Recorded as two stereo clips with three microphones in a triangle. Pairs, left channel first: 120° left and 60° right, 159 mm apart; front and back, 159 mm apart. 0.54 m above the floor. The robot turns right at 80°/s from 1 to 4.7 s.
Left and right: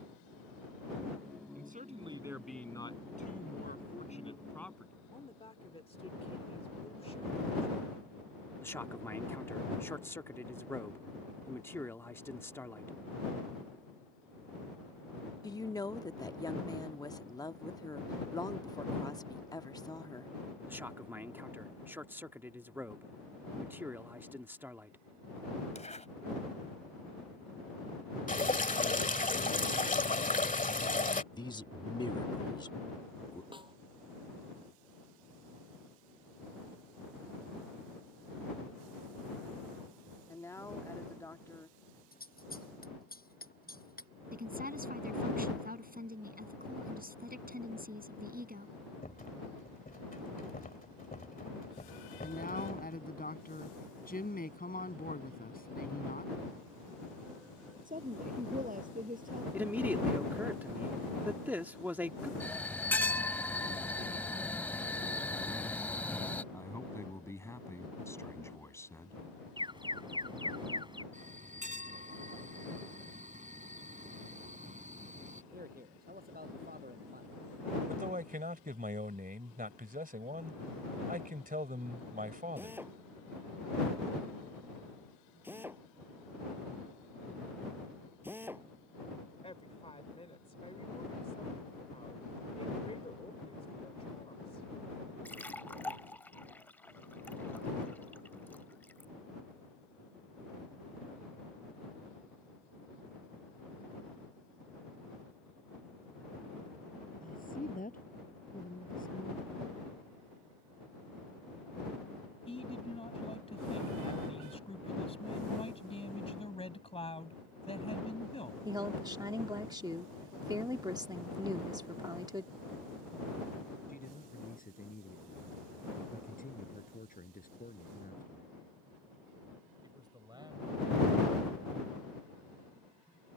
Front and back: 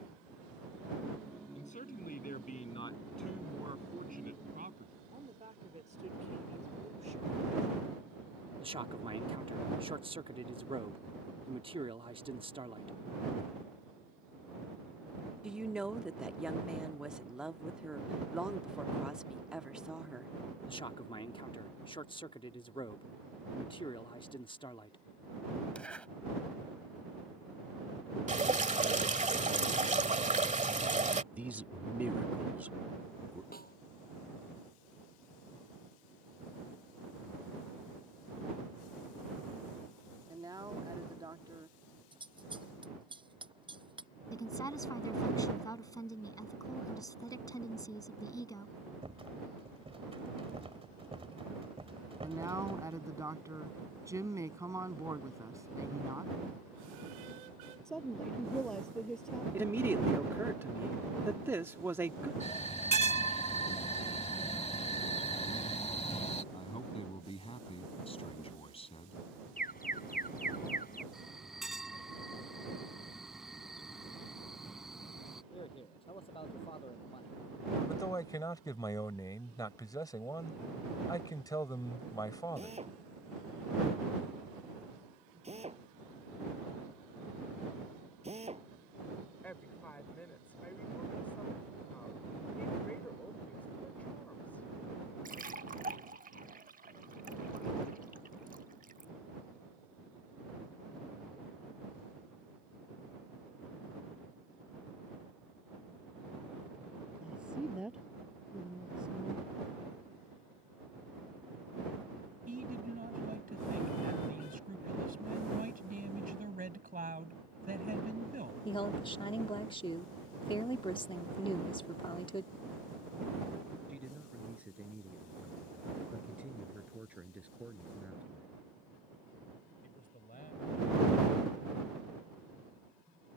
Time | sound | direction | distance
1.6 | a man speaking | 45° right | ?
5.1 | a woman speaking | 160° left | ?
8.6 | a man speaking | 175° right | ?
15.4 | a woman speaking | 100° left | ?
20.7 | a man speaking | 5° left | ?
25.8 | a zipper | 80° left | ?
28.3 | dripping | 145° left | ?
31.3 | a man speaking | 110° left | ?
33.5 | a snare drum | 5° right | ?
40.3 | a man speaking | 165° left | ?
42.1 | scissors | 125° left | ?
44.3 | a woman speaking | 65° right | ?
49.0 | a rattle | 135° left | ?
52.2 | a man speaking | 110° left | ?
57.9 | a woman speaking | 85° right | ?
59.5 | a man speaking | 125° right | ?
62.4 | a bell | 40° left | ?
66.5 | a man speaking | 50° left | ?
69.6 | an alarm | straight ahead | ?
71.1 | a bell | 90° right | ?
75.5 | a man speaking | 55° right | ?
77.9 | a man speaking | 65° right | ?
82.6 | a drill | 135° right | ?
89.4 | a woman speaking | 80° left | ?
95.2 | a splash | 165° right | ?
107.2 | a woman speaking | 95° left | ?
112.5 | a man speaking | 165° left | ?
118.7 | a woman speaking | 20° right | ?
123.9 | a man speaking | 100° left | ?
129.8 | a man speaking | straight ahead | ?